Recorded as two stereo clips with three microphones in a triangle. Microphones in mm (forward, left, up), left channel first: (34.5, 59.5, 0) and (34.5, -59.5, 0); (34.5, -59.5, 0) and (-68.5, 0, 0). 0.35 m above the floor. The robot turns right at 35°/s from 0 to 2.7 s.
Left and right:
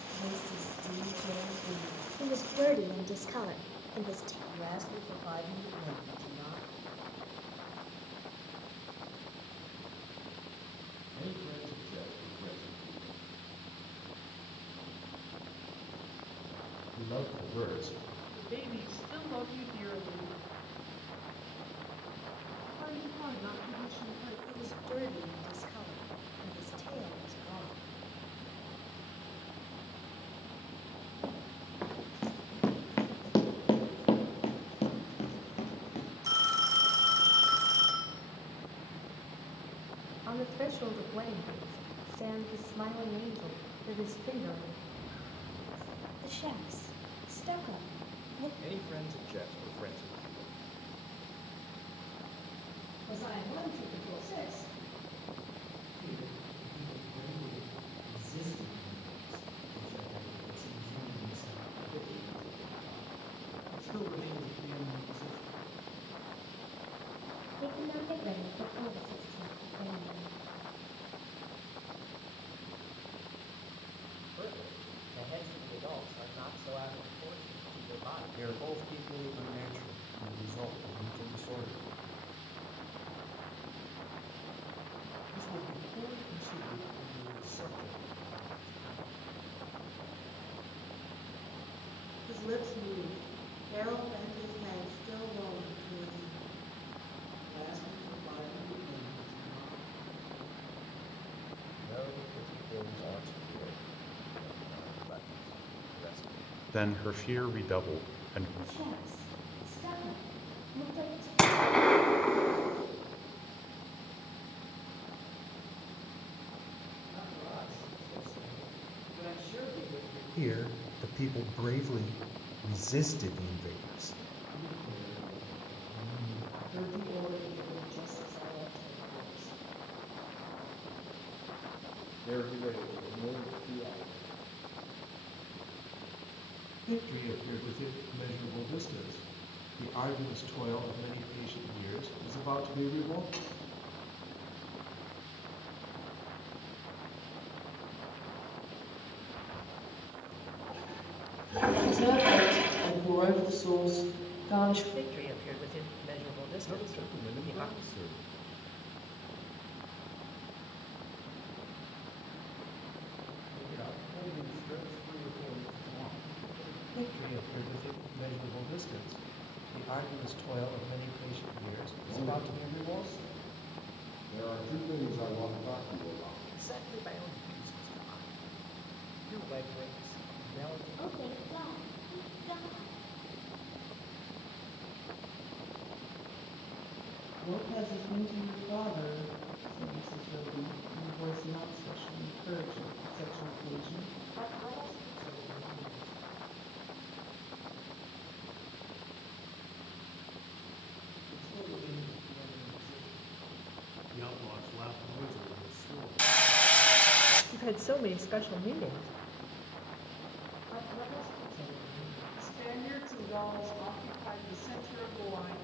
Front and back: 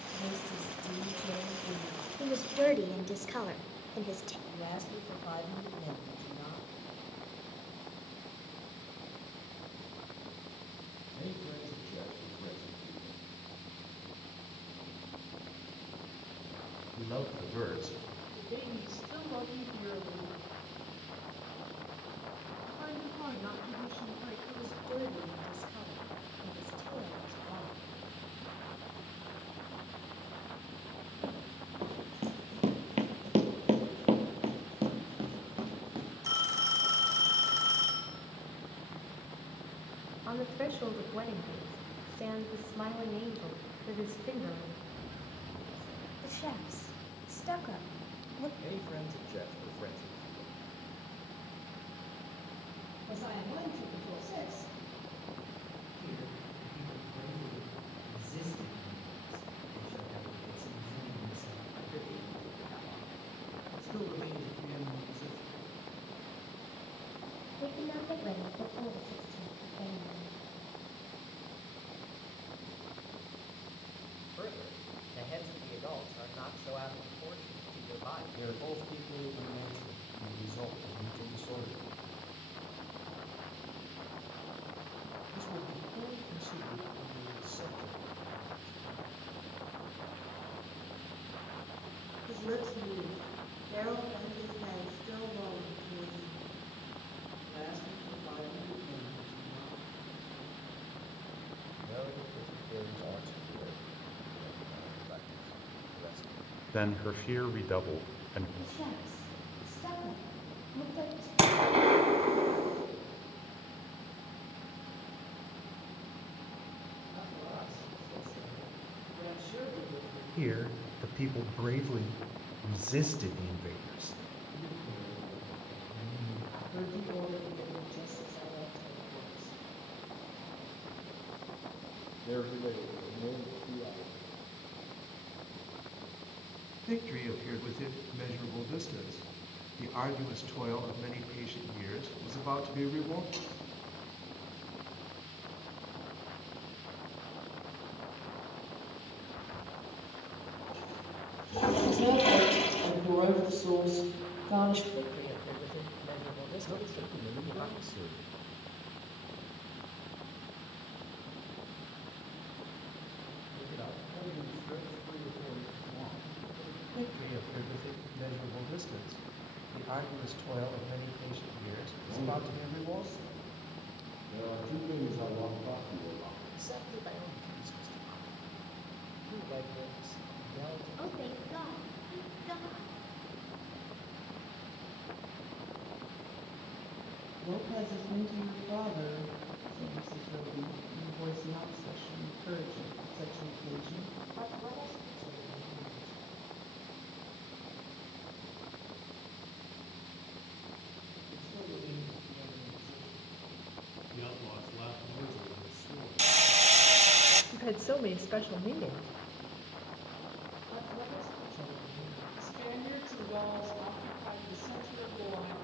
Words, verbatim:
Missus D J B. He was dirty and discolored, and his t- You asked me for five hundred yen, did you not? Any friends or check for crazy people. You love the birds. The babies still love you dearly. I find it hard not to wish him quite good. He was dirty and discolored, and his tail was long. On the threshold of wedding days stands the smiling angel with his finger. The chefs, stuck up. Look. Any friends of Jeff's were friends with Cuba. Was I one to control six? Here, the people bravely resisted unions and shut down the place and joined themselves to the eighties. It still remains a community in existence. We can now get ready before the sixteenth of February. Further, the heads of the adults are not so out of proportion to their bodies. They are both equally unnatural and the result of mental disorder. This will be fully considered when they are the subject of the bondage count. His lips moved. Darrow bent his head still lower to listen. You asked me for five hundred yen, did you not? No, the pretty things aren't here. twenty-nine lattice. The rest of it. Then her fear redoubled, and the chefs, stuck up, looked like t- Not for us, said Sandy. But I'm sure they would for you. Here, the people bravely resisted the invaders. He declared that a green... I heard the order given just as I left headquarters. There he lay for more than two hours. Victory appeared within measurable distance. The arduous toil of many patient years was about to be rewarded. And pour over the sauce. Garnish. Victory appeared within measurable distance. Another gentleman in black, sir. Take it out. That'll be the script for recording for tomorrow. Victory appeared within measurable distance. The arduous toil of many patient years was about to be rewarded. There are two things I want to talk to you about. Exactly my own views, Mister Mott. Your Wegbergs, Belt. Oh, thank God. Thank God. Lopez has been to your father, said Missus Roby, in a voice not specially encouraging for such an occasion. But let us consider what he means. It still remains the preeminent position. The outlaws laughed noisily and swore. You've had so many special meetings. But let us consider what he means. Spaniards and Gauls occupied the center of the line.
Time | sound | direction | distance
0.1 | a woman speaking | 85° right | 2 m
2.2 | a woman speaking | 140° right | 1.1 m
4.5 | a woman speaking | 50° right | 1.4 m
11.2 | a man speaking | 45° right | 3.5 m
17.0 | a man speaking | 65° left | 2.5 m
18.4 | a woman speaking | 165° right | 2 m
22.6 | a woman speaking | 140° right | 3 m
24.5 | a woman speaking | straight behind | 1.8 m
31.2 | running footsteps | 165° right | 1.7 m
36.2 | a phone ringing | 150° right | 1.9 m
40.3 | a woman speaking | 140° right | 1.7 m
44.9 | footsteps | 160° right | 2 m
46.2 | a woman speaking | 95° right | 1.6 m
48.6 | a man speaking | 10° right | 1.5 m
53.1 | a woman speaking | 125° left | 4 m
56.0 | a man speaking | 130° right | 8.5 m
61.7 | a man speaking | 105° right | 4.5 m
63.7 | a man speaking | 30° left | 4 m
67.6 | a woman speaking | 85° right | 1.9 m
74.4 | a man speaking | 95° right | 1.9 m
78.4 | a man speaking | 25° right | 2 m
85.3 | a man speaking | 155° left | 1.8 m
92.3 | a woman speaking | 150° right | 4.5 m
97.4 | a woman speaking | 110° right | 8 m
101.8 | a man speaking | 125° left | 1.4 m
106.7 | a man speaking | 15° left | 0.8 m
108.6 | a woman speaking | 90° right | 3 m
111.4 | a gunshot | 175° left | 1.9 m
117.1 | a man speaking | 160° right | 8.5 m
120.4 | a man speaking | 85° left | 1.2 m
124.5 | a man speaking | 115° right | 8.5 m
126.5 | a woman speaking | 75° right | 7 m
132.2 | a man speaking | 20° left | 4 m
136.9 | a man speaking | 65° left | 2 m
143.3 | sawing | 165° left | 6 m
149.4 | a toilet flushing | 15° right | 1.6 m
151.9 | a woman speaking | 125° left | 9 m
154.9 | a man speaking | 10° right | 1.4 m
156.7 | a man speaking | 160° left | 1.3 m
163.6 | a man speaking | 35° left | 2 m
166.9 | a man speaking | 115° left | 2.0 m
172.0 | a man speaking | 130° left | 6.5 m
176.5 | a man speaking | 155° left | 1.6 m
181.0 | a woman speaking | 55° left | 6 m
187.4 | a woman speaking | 110° left | 2.0 m
194.4 | a woman speaking | 160° right | 3.5 m
201.3 | a man speaking | 115° left | 7 m
204.1 | a man speaking | 25° right | 2.5 m
206.2 | hammering | 165° left | 0.5 m
207.5 | a woman speaking | 30° left | 1.1 m
210.7 | a woman speaking | 135° left | 4.5 m
212.4 | a woman speaking | 155° left | 7 m